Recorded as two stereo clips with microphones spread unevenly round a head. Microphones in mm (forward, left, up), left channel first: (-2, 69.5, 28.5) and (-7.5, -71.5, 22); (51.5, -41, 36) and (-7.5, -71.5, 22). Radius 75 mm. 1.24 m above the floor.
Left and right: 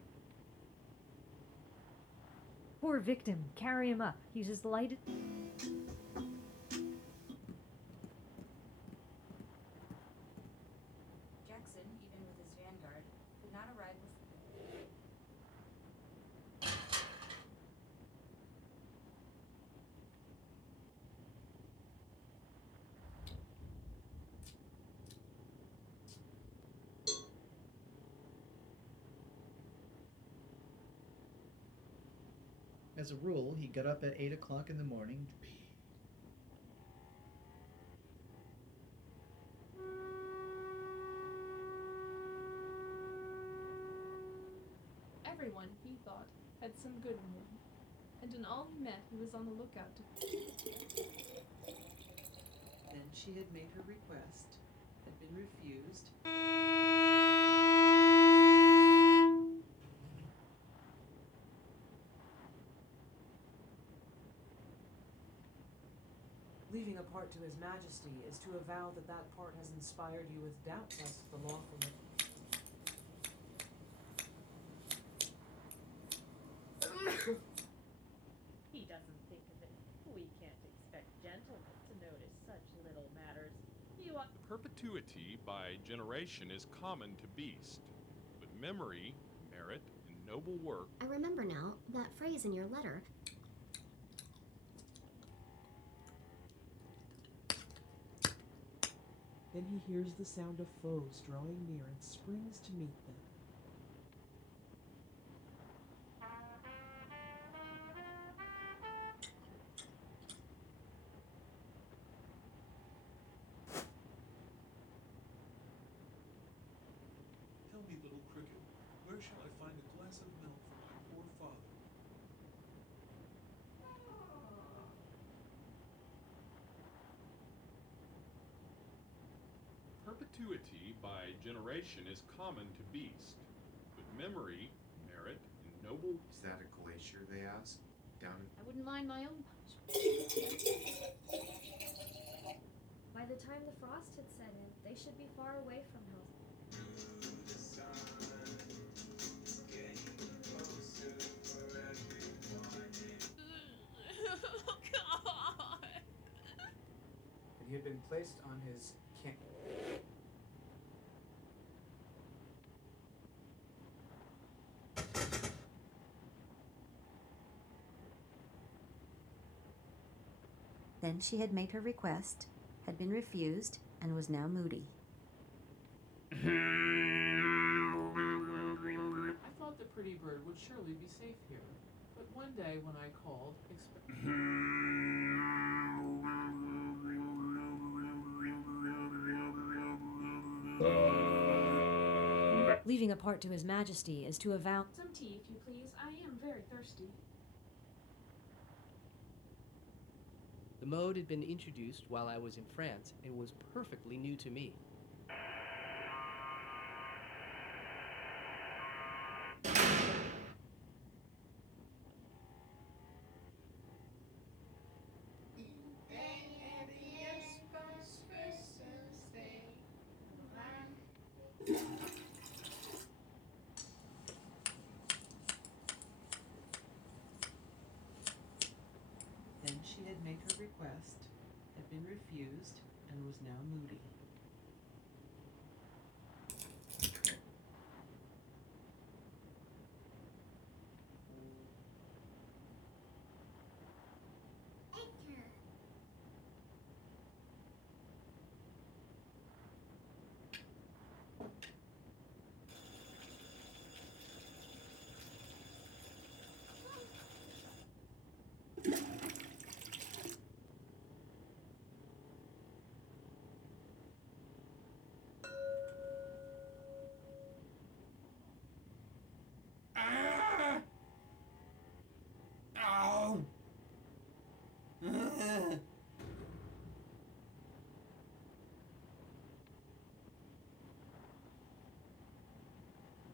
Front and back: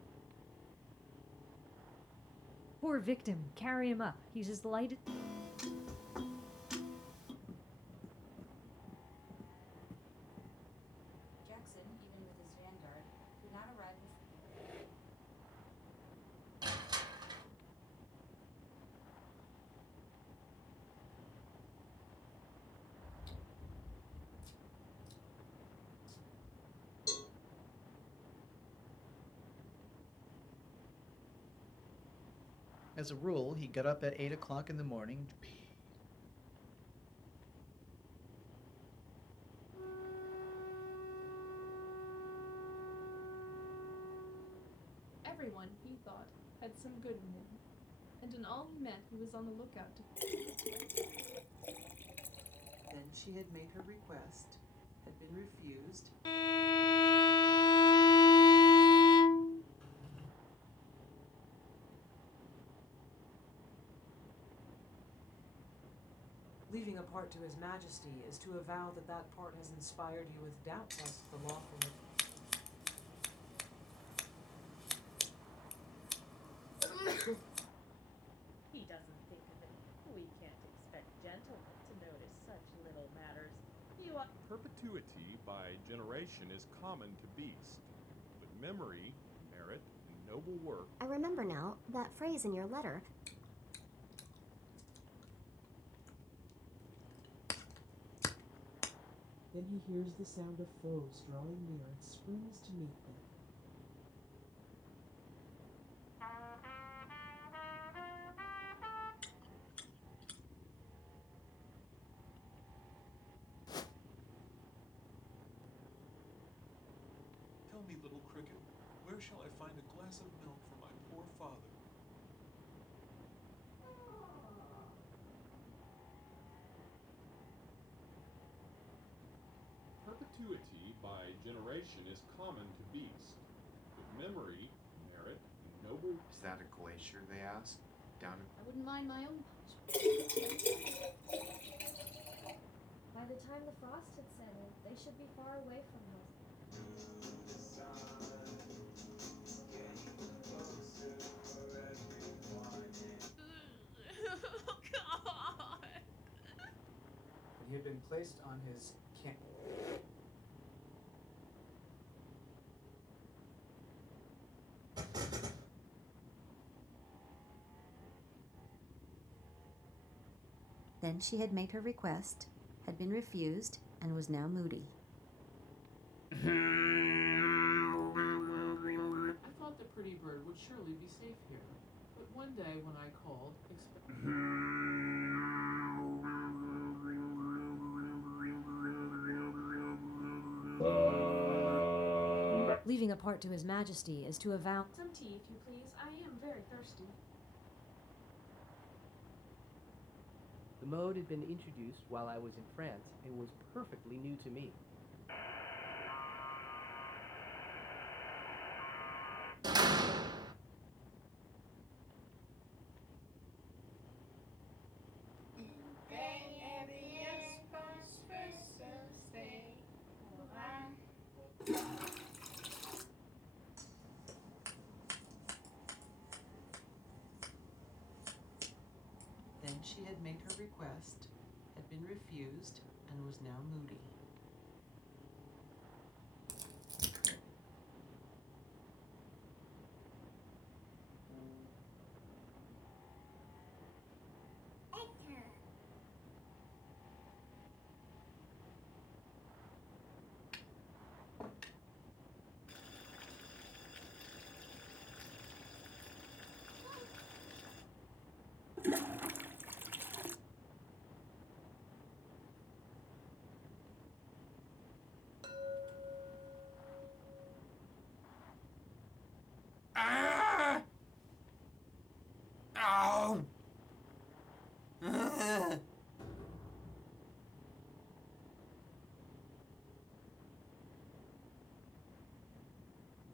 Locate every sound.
2.8 s a woman speaking: 160° left, 0.5 m
5.1 s a piano: 65° right, 3 m
7.4 s tapping: 105° left, 1.4 m
11.4 s a woman speaking: 10° left, 4 m
14.3 s a squeak: 40° right, 4 m
16.6 s crushing: 145° right, 3.5 m
23.0 s chewing: 45° left, 2.5 m
27.1 s a cowbell: 5° right, 3.5 m
33.0 s a man speaking: 60° right, 1.0 m
35.4 s whispering: 50° right, 4.5 m
39.7 s a flute: 15° left, 2.5 m
45.2 s a woman speaking: 30° left, 1.4 m
50.2 s a splash: 35° right, 0.6 m
52.9 s a woman speaking: 115° right, 2.5 m
56.2 s a violin: 20° left, 0.6 m
59.8 s a drawer: 45° right, 5 m
66.7 s a woman speaking: 20° right, 2.5 m
70.9 s scissors: 45° right, 1.3 m
76.8 s a sneeze: 10° left, 2 m
78.7 s a woman speaking: 15° right, 1.0 m
84.3 s a man speaking: straight behind, 0.5 m
91.0 s a woman speaking: 95° right, 0.7 m
93.3 s chewing: 40° left, 0.8 m
99.5 s a woman speaking: straight behind, 0.6 m
106.2 s a trumpet: 35° right, 3 m
109.2 s chewing: 40° right, 3.5 m
113.7 s a whoosh: 15° left, 0.6 m
117.7 s a man speaking: 55° right, 3 m
123.8 s a squeak: 55° left, 2 m
129.9 s a man speaking: 175° right, 1.9 m
136.3 s a man speaking: 80° right, 2.5 m
138.6 s a woman speaking: 5° left, 2.5 m
139.9 s a splash: 30° right, 3.5 m
143.1 s a woman speaking: 65° left, 1.3 m
146.7 s a guitar: 90° left, 1.9 m
153.4 s crying: 125° left, 0.7 m
157.6 s a man speaking: 15° left, 4 m
159.4 s a squeak: straight ahead, 1.1 m
165.0 s an explosion: 175° left, 2 m
171.0 s a woman speaking: 160° right, 0.8 m
176.3 s singing: 5° left, 0.8 m
179.4 s a woman speaking: 20° left, 3.5 m
184.1 s singing: 130° left, 2.5 m
190.8 s a scream: 85° left, 0.6 m
192.8 s a woman speaking: 45° left, 0.7 m
194.9 s a woman speaking: 25° left, 3.5 m
200.8 s a man speaking: 135° left, 0.6 m
205.3 s a buzzer: straight ahead, 1.8 m
209.6 s a door slam: 135° right, 0.8 m
215.5 s singing: 90° right, 1.5 m
221.6 s a toilet flushing: 55° right, 2 m
223.8 s scissors: 145° left, 1.2 m
229.6 s a woman speaking: 50° right, 4.5 m
236.5 s a crack: 140° right, 1.3 m
241.3 s a piano: 55° left, 2.5 m
244.9 s a child speaking: 90° right, 1.5 m
250.5 s tapping: 45° right, 4.5 m
252.7 s boiling: 40° right, 4 m
256.8 s a squeak: 130° right, 2 m
258.8 s a toilet flushing: 105° right, 0.5 m
265.4 s a chime: 165° right, 0.9 m
269.9 s a shout: 70° right, 1.0 m
276.2 s an explosion: 75° left, 2.5 m